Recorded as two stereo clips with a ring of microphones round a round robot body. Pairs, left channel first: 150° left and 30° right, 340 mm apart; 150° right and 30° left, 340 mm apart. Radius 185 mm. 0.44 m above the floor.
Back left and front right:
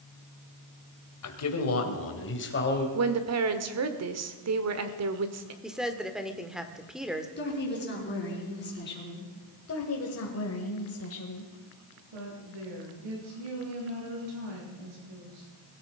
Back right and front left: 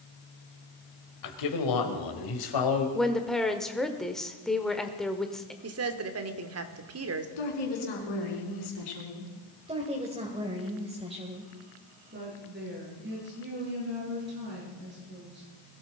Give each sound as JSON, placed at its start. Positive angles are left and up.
{"t": 1.2, "sound": "a man speaking", "azimuth_deg": -175, "distance_m": 2.5}
{"t": 3.0, "sound": "a woman speaking", "azimuth_deg": -60, "distance_m": 1.5}
{"t": 5.6, "sound": "a woman speaking", "azimuth_deg": 60, "distance_m": 1.5}
{"t": 7.4, "sound": "a woman speaking", "azimuth_deg": -150, "distance_m": 5.0}
{"t": 9.7, "sound": "a woman speaking", "azimuth_deg": 105, "distance_m": 2.0}
{"t": 12.1, "sound": "a woman speaking", "azimuth_deg": -30, "distance_m": 8.5}